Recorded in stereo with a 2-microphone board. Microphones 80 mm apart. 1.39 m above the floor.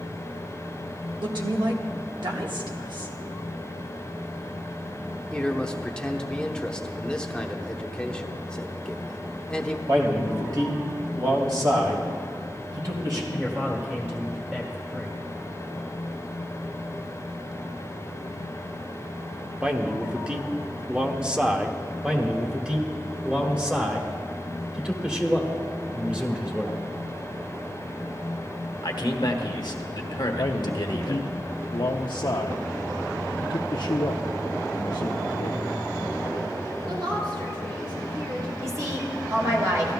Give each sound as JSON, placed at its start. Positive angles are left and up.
{"t": 1.2, "sound": "a woman speaking", "side_deg": -80, "distance_m": 1.5}
{"t": 5.3, "sound": "a man speaking", "side_deg": 10, "distance_m": 0.9}
{"t": 9.9, "sound": "a man speaking", "side_deg": -60, "distance_m": 3.0}
{"t": 13.3, "sound": "a man speaking", "side_deg": -10, "distance_m": 1.2}
{"t": 19.6, "sound": "a man speaking", "side_deg": -10, "distance_m": 0.8}
{"t": 22.0, "sound": "a man speaking", "side_deg": -15, "distance_m": 1.5}
{"t": 28.8, "sound": "a man speaking", "side_deg": 60, "distance_m": 1.2}
{"t": 30.4, "sound": "a man speaking", "side_deg": 70, "distance_m": 0.5}
{"t": 36.9, "sound": "a woman speaking", "side_deg": -85, "distance_m": 4.5}
{"t": 38.6, "sound": "a woman speaking", "side_deg": -40, "distance_m": 2.0}